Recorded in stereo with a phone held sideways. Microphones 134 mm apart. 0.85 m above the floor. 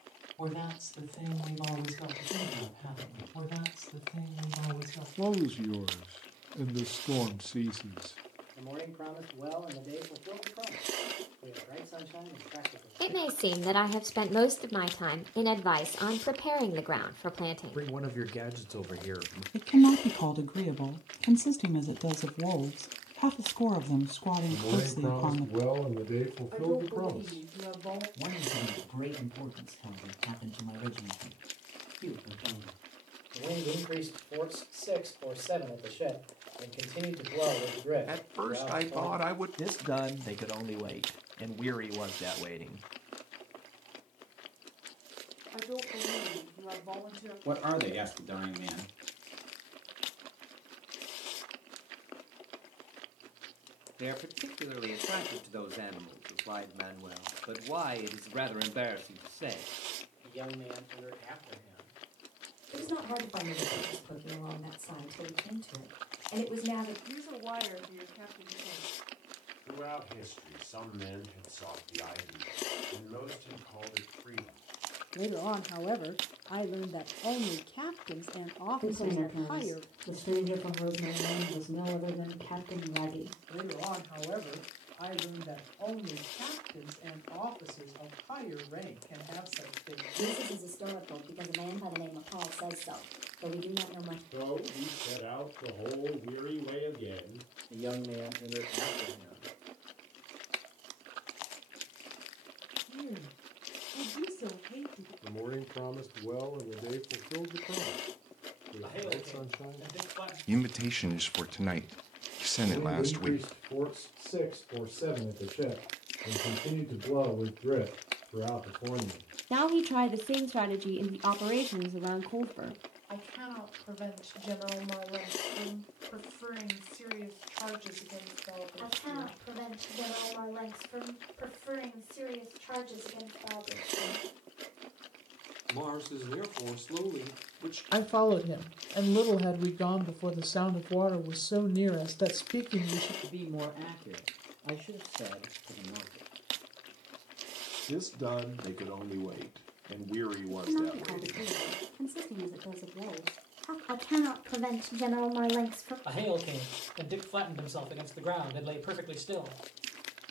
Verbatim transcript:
Or that's the thing we've always got to think about, haven't we? Or that's the thing we've always got to... Close yours, and the storm ceases. The morning promised well, and the day fulfilled the promise. We have bright sunshine and practical... It may seem that I have spent most of my time in advice on preparing the ground for planting. Bring one of your gadgets over here. It cannot be called agreeable, consisting as it does of wolves, half a score of them squatting closely upon the... well, and the day fulfilled the promise. One incident of great importance, however, happened to my regimental. You were The wind increased force six or seven at the shed and continued to blow with drift. At first I thought I would... This done, they could only wait, and weary was that waiting. I don't believe you have volunteered... What are they? Asked the dying man. They are particularly attractive to those animals, replied Manuel, but why, it is rather embarrassing to say. The young man ordered after him. It was not hard to find the purpose poking along that side until we came to it, and it was now that... Use a wire for your captain's tent. Throughout history, some men had sought the ideal, and most had called it freedom. Later on, however, I learned that only captains and officers are hired. The stranger from Rosemary Lane was no other than Captain Raggy. Later on, however, I learned that only captains and officers of higher rank can have such things. This is historical because a man by the name of Paul says so, but we do not know much. So we set out the whole weary way again. The young man entered after him. Here. I do so hate it. The morning promised well, and the day fulfilled the promise. Bright sunshine. The invitation is for tonight. You sent it last week. Force six or seven at the ship, and continued to blow with drift throughout the forenoon. Now he tried the same strategy in the operations around Coldsburg. I cannot prevent General Marlette from preferring serious charges against Balbus. I cannot prevent General Marlette from preferring serious charges against Balbus. Mars is therefore slowly, which... I followed him, and little had we gone before the sound of water was so near us that speaking we should be more accurate. I should have said to the market. This done, they could only wait. And weary was that waiting. Consisting as it does of wolves. I cannot prevent General Marlanx from... A hail came, and Dick flattened himself against the ground and lay perfectly still.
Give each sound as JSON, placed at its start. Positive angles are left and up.
{"t": 0.4, "sound": "a woman speaking", "side_deg": 45, "distance_m": 5.0}
{"t": 3.3, "sound": "a woman speaking", "side_deg": 50, "distance_m": 4.5}
{"t": 5.2, "sound": "a man speaking", "side_deg": 5, "distance_m": 0.6}
{"t": 8.6, "sound": "a man speaking", "side_deg": -10, "distance_m": 3.0}
{"t": 13.0, "sound": "a woman speaking", "side_deg": 30, "distance_m": 0.6}
{"t": 17.7, "sound": "a man speaking", "side_deg": 20, "distance_m": 0.7}
{"t": 19.5, "sound": "a woman speaking", "side_deg": 55, "distance_m": 0.8}
{"t": 24.5, "sound": "a man speaking", "side_deg": 25, "distance_m": 5.0}
{"t": 26.5, "sound": "a woman speaking", "side_deg": -45, "distance_m": 3.5}
{"t": 28.1, "sound": "a man speaking", "side_deg": 50, "distance_m": 3.0}
{"t": 32.0, "sound": "a man speaking", "side_deg": 35, "distance_m": 5.0}
{"t": 33.3, "sound": "a man speaking", "side_deg": -40, "distance_m": 3.0}
{"t": 38.1, "sound": "a man speaking", "side_deg": -15, "distance_m": 0.6}
{"t": 39.6, "sound": "a man speaking", "side_deg": 10, "distance_m": 0.7}
{"t": 45.5, "sound": "a woman speaking", "side_deg": -15, "distance_m": 3.0}
{"t": 47.5, "sound": "a man speaking", "side_deg": -50, "distance_m": 1.2}
{"t": 54.0, "sound": "a man speaking", "side_deg": -60, "distance_m": 0.9}
{"t": 60.2, "sound": "a man speaking", "side_deg": 0, "distance_m": 4.0}
{"t": 62.7, "sound": "a woman speaking", "side_deg": 35, "distance_m": 4.5}
{"t": 67.1, "sound": "a woman speaking", "side_deg": -25, "distance_m": 2.0}
{"t": 69.7, "sound": "a man speaking", "side_deg": 20, "distance_m": 5.0}
{"t": 75.2, "sound": "a woman speaking", "side_deg": 40, "distance_m": 0.6}
{"t": 78.8, "sound": "a woman speaking", "side_deg": 50, "distance_m": 1.3}
{"t": 83.5, "sound": "a woman speaking", "side_deg": 20, "distance_m": 4.5}
{"t": 90.2, "sound": "a woman speaking", "side_deg": -50, "distance_m": 2.5}
{"t": 94.3, "sound": "a man speaking", "side_deg": 60, "distance_m": 3.5}
{"t": 97.7, "sound": "a man speaking", "side_deg": -15, "distance_m": 1.9}
{"t": 102.9, "sound": "a woman speaking", "side_deg": 60, "distance_m": 3.0}
{"t": 105.2, "sound": "a man speaking", "side_deg": 25, "distance_m": 0.8}
{"t": 108.8, "sound": "a man speaking", "side_deg": 10, "distance_m": 4.5}
{"t": 110.5, "sound": "a man speaking", "side_deg": 0, "distance_m": 0.5}
{"t": 112.6, "sound": "a man speaking", "side_deg": 30, "distance_m": 2.5}
{"t": 119.5, "sound": "a woman speaking", "side_deg": -55, "distance_m": 0.6}
{"t": 123.1, "sound": "a woman speaking", "side_deg": 5, "distance_m": 3.5}
{"t": 128.8, "sound": "a woman speaking", "side_deg": -5, "distance_m": 4.5}
{"t": 135.7, "sound": "a man speaking", "side_deg": 40, "distance_m": 1.6}
{"t": 137.9, "sound": "a woman speaking", "side_deg": 35, "distance_m": 0.8}
{"t": 143.2, "sound": "a man speaking", "side_deg": -60, "distance_m": 1.0}
{"t": 147.9, "sound": "a man speaking", "side_deg": -35, "distance_m": 0.9}
{"t": 150.5, "sound": "a woman speaking", "side_deg": -15, "distance_m": 1.9}
{"t": 153.9, "sound": "a woman speaking", "side_deg": -15, "distance_m": 2.0}
{"t": 156.1, "sound": "a man speaking", "side_deg": -45, "distance_m": 2.0}